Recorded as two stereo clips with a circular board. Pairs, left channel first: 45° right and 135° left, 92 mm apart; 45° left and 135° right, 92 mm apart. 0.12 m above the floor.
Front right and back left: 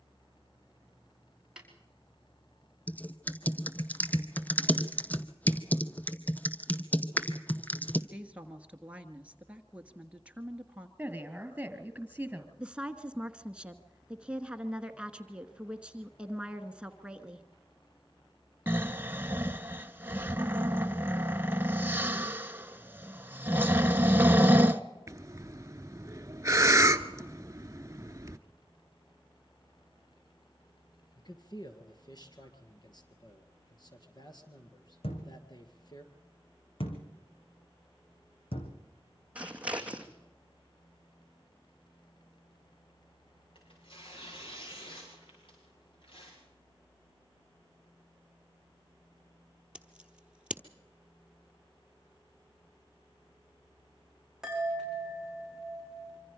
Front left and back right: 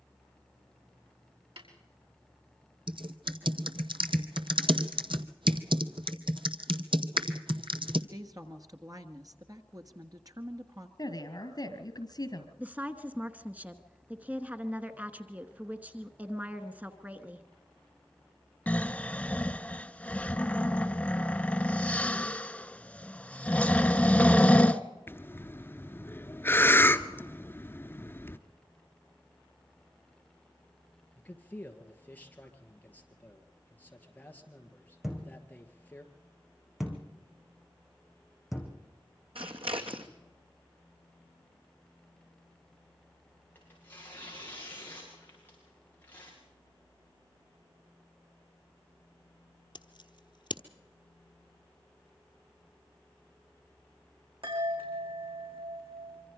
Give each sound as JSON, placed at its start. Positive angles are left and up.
{"t": 1.6, "sound": "a snare drum", "azimuth_deg": -140, "distance_m": 5.5}
{"t": 2.9, "sound": "typing on a keyboard", "azimuth_deg": -115, "distance_m": 0.8}
{"t": 8.1, "sound": "a woman speaking", "azimuth_deg": -155, "distance_m": 1.5}
{"t": 11.0, "sound": "a woman speaking", "azimuth_deg": 60, "distance_m": 1.8}
{"t": 12.6, "sound": "a woman speaking", "azimuth_deg": -170, "distance_m": 1.2}
{"t": 18.7, "sound": "snoring", "azimuth_deg": 100, "distance_m": 0.7}
{"t": 25.1, "sound": "breathing", "azimuth_deg": 100, "distance_m": 0.9}
{"t": 31.1, "sound": "a man speaking", "azimuth_deg": -25, "distance_m": 2.5}
{"t": 35.0, "sound": "a thud", "azimuth_deg": -50, "distance_m": 2.5}
{"t": 39.4, "sound": "scissors", "azimuth_deg": -150, "distance_m": 1.6}
{"t": 43.5, "sound": "tearing paper", "azimuth_deg": -25, "distance_m": 8.0}
{"t": 49.8, "sound": "scissors", "azimuth_deg": 60, "distance_m": 1.1}
{"t": 54.4, "sound": "a chime", "azimuth_deg": -140, "distance_m": 5.0}